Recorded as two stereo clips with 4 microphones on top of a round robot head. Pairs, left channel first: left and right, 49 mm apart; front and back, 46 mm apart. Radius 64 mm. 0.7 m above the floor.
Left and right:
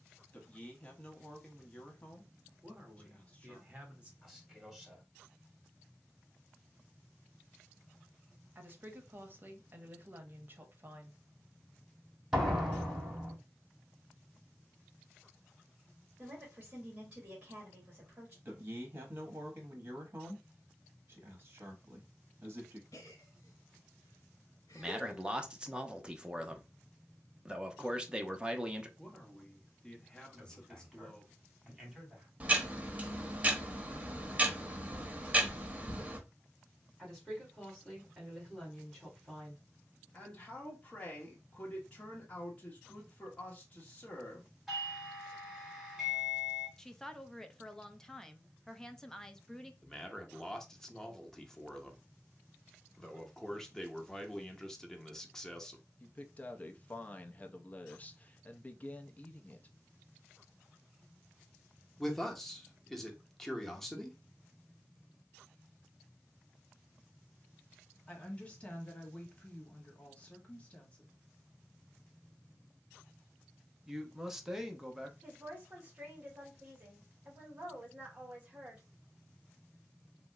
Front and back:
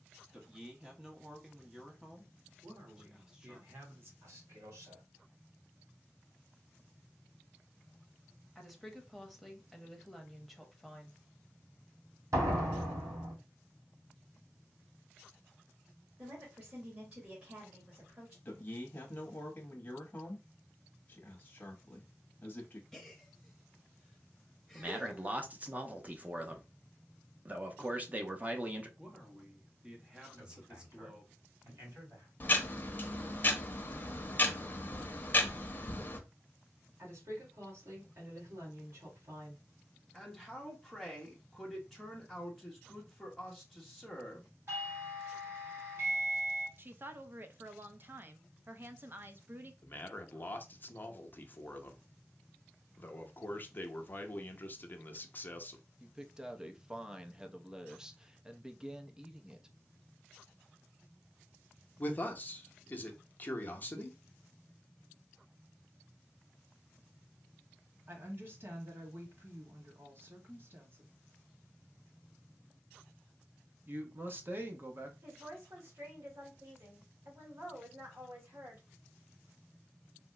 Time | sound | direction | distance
0.3 | a man speaking | 120° left | 1.1 m
2.6 | a man speaking | 150° right | 1.5 m
4.2 | a man speaking | 170° right | 2.0 m
8.6 | a woman speaking | 90° right | 0.9 m
12.3 | a door slam | 165° right | 2 m
16.2 | a woman speaking | 140° right | 1.6 m
18.4 | a man speaking | 50° right | 0.7 m
22.9 | a gasp | 85° left | 0.6 m
24.8 | a man speaking | 150° right | 0.8 m
29.0 | a man speaking | 135° left | 1.2 m
30.3 | a man speaking | 170° right | 2.5 m
32.4 | ticking | 35° right | 0.8 m
37.0 | a woman speaking | 170° right | 1.8 m
40.1 | a man speaking | 80° left | 1.0 m
44.7 | a doorbell | 165° right | 2.5 m
46.8 | a woman speaking | 170° left | 0.6 m
49.8 | a man speaking | 20° left | 0.7 m
56.0 | a man speaking | 115° left | 0.6 m
62.0 | a man speaking | 15° left | 0.8 m
68.1 | a woman speaking | 155° left | 1.3 m
73.9 | a man speaking | 165° right | 0.8 m
75.2 | a woman speaking | 145° right | 1.9 m